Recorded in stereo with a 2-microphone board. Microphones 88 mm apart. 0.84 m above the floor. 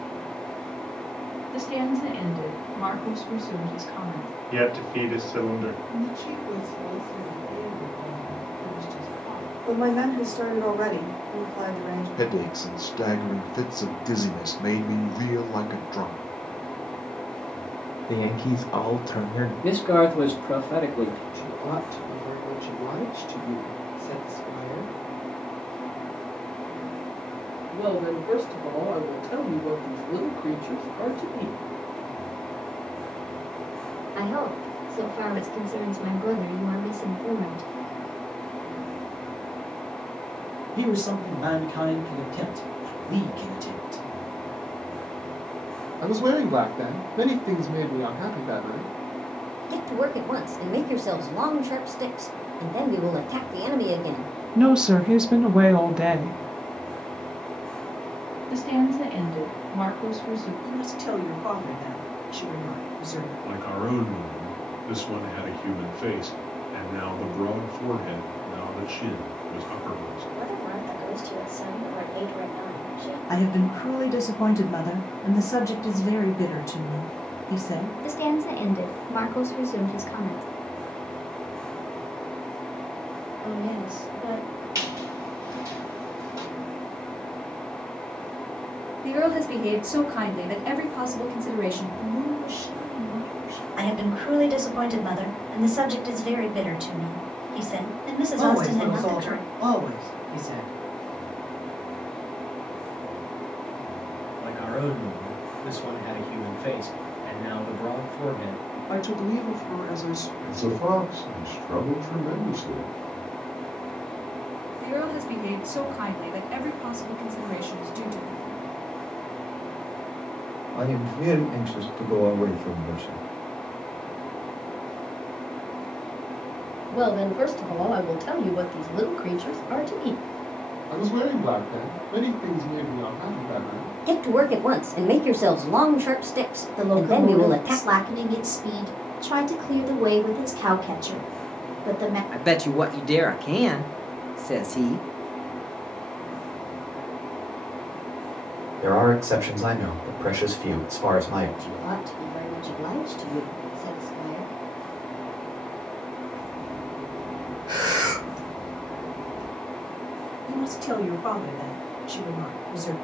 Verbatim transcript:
The stanza ended, Marcos resumed his comment. You have to feed a cylinder. And the chief was solicited and finished his cough. But my men have started already, replied the ranger. Headaches and staggering fits of dizziness made me reel like a drum. The Yankees all turned. This guard was prophetically. You ought to be very much obliged to you, said the squire. Well then, first of all, I will tell you what these little creatures are to eat. I hope, so far as concerns my brother, you are misinformed. Here is something mankind can attempt, we can attempt. I was wearing black then. Many things made me unhappy that night. Get to work at once and make yourselves long, sharp sticks, and then we will attack the enemy again. No, sir, he has been away all day. The stanza ended, Marcos resumed. You must tell your father then, she remarked reservedly. Like our own moon, this one had a human face, and now the broad forehead, now the chin, was uppermost. Whether Martha goes to a seven or an eight or a nine, she... I have been cruelly disappointed, mother, and the subject is very bitter to me, he said. The stanza ended, Marcos resumed his comment. Oh yes, but... The Earl has behaved so kindly that every possible consideration... The moon was shining right where she... I have been cruelly disappointed, mother, and the subject is very bitter to me, he said, and Missus Always, Austen had not the courage. Always, he said. Like our own moon, this one had a human face, and now the broad forehead. I took leave of her as I... It's a fox. I struggled tremendously. The Earl has behaved so kindly that every possible consideration is due to him. I am very anxious to go away from Russia. Well then, first of all, I will tell you what these little creatures are to eat. I was wearing black then. Many things made me unhappy that night. Get to work at once and make yourselves long, sharp sticks. The locomotive, and then we will attack. Slackening its speed, tried to clear the way with its cowcatcher. But the man... I bet you what you dare I can, says he. There are exceptions, I know, but precious few, as far as my... You ought to be very much obliged to you, said the squire. You must tell your father then, she remarked reservedly.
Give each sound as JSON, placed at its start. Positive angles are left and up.
{"t": 1.5, "sound": "a woman speaking", "side_deg": -5, "distance_m": 1.9}
{"t": 4.5, "sound": "a man speaking", "side_deg": -15, "distance_m": 2.0}
{"t": 5.9, "sound": "a woman speaking", "side_deg": -45, "distance_m": 1.6}
{"t": 9.7, "sound": "a woman speaking", "side_deg": -45, "distance_m": 2.0}
{"t": 12.2, "sound": "a man speaking", "side_deg": 50, "distance_m": 0.6}
{"t": 18.1, "sound": "a man speaking", "side_deg": 55, "distance_m": 0.6}
{"t": 19.6, "sound": "a man speaking", "side_deg": 20, "distance_m": 1.4}
{"t": 21.3, "sound": "a woman speaking", "side_deg": 35, "distance_m": 1.6}
{"t": 27.7, "sound": "a woman speaking", "side_deg": 5, "distance_m": 1.6}
{"t": 34.1, "sound": "a woman speaking", "side_deg": -25, "distance_m": 2.5}
{"t": 40.8, "sound": "a man speaking", "side_deg": -50, "distance_m": 1.9}
{"t": 46.0, "sound": "a man speaking", "side_deg": -40, "distance_m": 0.7}
{"t": 49.7, "sound": "a woman speaking", "side_deg": -40, "distance_m": 0.7}
{"t": 54.5, "sound": "a woman speaking", "side_deg": -10, "distance_m": 0.5}
{"t": 58.5, "sound": "a woman speaking", "side_deg": 5, "distance_m": 1.4}
{"t": 60.6, "sound": "a woman speaking", "side_deg": -5, "distance_m": 3.0}
{"t": 63.4, "sound": "a man speaking", "side_deg": -10, "distance_m": 1.4}
{"t": 70.3, "sound": "a woman speaking", "side_deg": -30, "distance_m": 2.5}
{"t": 73.3, "sound": "a woman speaking", "side_deg": 35, "distance_m": 0.7}
{"t": 78.0, "sound": "a woman speaking", "side_deg": 30, "distance_m": 0.6}
{"t": 83.4, "sound": "a woman speaking", "side_deg": -15, "distance_m": 1.8}
{"t": 84.8, "sound": "a squeak", "side_deg": -40, "distance_m": 2.5}
{"t": 89.0, "sound": "a woman speaking", "side_deg": -15, "distance_m": 0.8}
{"t": 92.0, "sound": "a woman speaking", "side_deg": -40, "distance_m": 1.4}
{"t": 93.8, "sound": "a woman speaking", "side_deg": -15, "distance_m": 3.0}
{"t": 98.4, "sound": "a man speaking", "side_deg": -55, "distance_m": 1.6}
{"t": 104.4, "sound": "a man speaking", "side_deg": 15, "distance_m": 1.1}
{"t": 108.9, "sound": "a woman speaking", "side_deg": 45, "distance_m": 0.8}
{"t": 110.4, "sound": "a man speaking", "side_deg": -35, "distance_m": 2.0}
{"t": 114.8, "sound": "a woman speaking", "side_deg": -20, "distance_m": 0.9}
{"t": 120.7, "sound": "a man speaking", "side_deg": -5, "distance_m": 2.5}
{"t": 126.9, "sound": "a woman speaking", "side_deg": 5, "distance_m": 0.9}
{"t": 130.9, "sound": "a man speaking", "side_deg": -30, "distance_m": 2.0}
{"t": 134.1, "sound": "a woman speaking", "side_deg": -25, "distance_m": 0.7}
{"t": 136.8, "sound": "a woman speaking", "side_deg": -50, "distance_m": 1.3}
{"t": 142.3, "sound": "a man speaking", "side_deg": 5, "distance_m": 0.5}
{"t": 148.8, "sound": "a man speaking", "side_deg": -35, "distance_m": 2.5}
{"t": 151.6, "sound": "a woman speaking", "side_deg": 55, "distance_m": 1.9}
{"t": 156.4, "sound": "breathing", "side_deg": -65, "distance_m": 1.6}
{"t": 160.5, "sound": "a woman speaking", "side_deg": -5, "distance_m": 2.5}